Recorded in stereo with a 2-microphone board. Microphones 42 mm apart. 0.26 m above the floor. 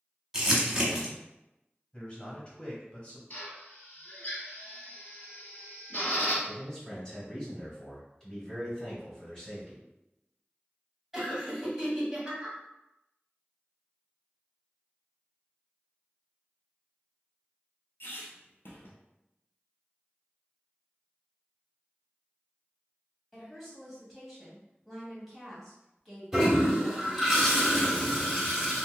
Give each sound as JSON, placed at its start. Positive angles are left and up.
{"t": 0.3, "sound": "crumpling", "side_deg": -10, "distance_m": 1.0}
{"t": 1.9, "sound": "a man speaking", "side_deg": 25, "distance_m": 1.2}
{"t": 3.3, "sound": "a drill", "side_deg": 50, "distance_m": 0.8}
{"t": 6.5, "sound": "a man speaking", "side_deg": 20, "distance_m": 1.7}
{"t": 11.1, "sound": "laughter", "side_deg": -5, "distance_m": 1.8}
{"t": 18.0, "sound": "a squeak", "side_deg": 60, "distance_m": 1.0}
{"t": 23.3, "sound": "a woman speaking", "side_deg": 0, "distance_m": 1.5}
{"t": 26.3, "sound": "a toilet flushing", "side_deg": -5, "distance_m": 0.9}